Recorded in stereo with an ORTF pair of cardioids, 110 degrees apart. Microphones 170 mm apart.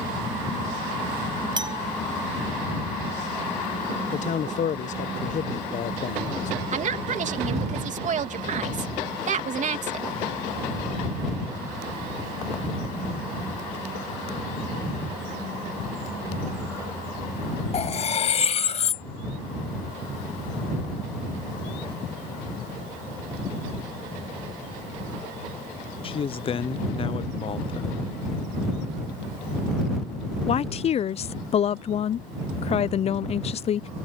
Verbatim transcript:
The town authorities have prohibited ball playing. I'm not punishing him because he spoiled your pies. That was an accident. She is then now at Malta. Why tears, beloved one? Cried the gnome anxiously.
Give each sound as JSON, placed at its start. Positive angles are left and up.
{"t": 1.6, "sound": "a clink", "azimuth_deg": -25}
{"t": 4.1, "sound": "a man speaking", "azimuth_deg": 50}
{"t": 6.7, "sound": "a woman speaking", "azimuth_deg": -45}
{"t": 17.7, "sound": "cutlery clinking", "azimuth_deg": 40}
{"t": 26.0, "sound": "a man speaking", "azimuth_deg": 35}
{"t": 30.5, "sound": "a woman speaking", "azimuth_deg": 40}